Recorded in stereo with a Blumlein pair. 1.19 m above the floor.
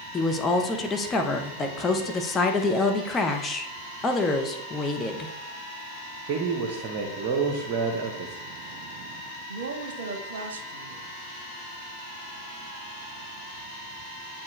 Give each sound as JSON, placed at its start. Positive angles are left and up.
{"t": 0.1, "sound": "a woman speaking", "azimuth_deg": 20, "distance_m": 0.8}
{"t": 6.3, "sound": "a man speaking", "azimuth_deg": -40, "distance_m": 1.2}
{"t": 9.5, "sound": "a woman speaking", "azimuth_deg": -60, "distance_m": 1.1}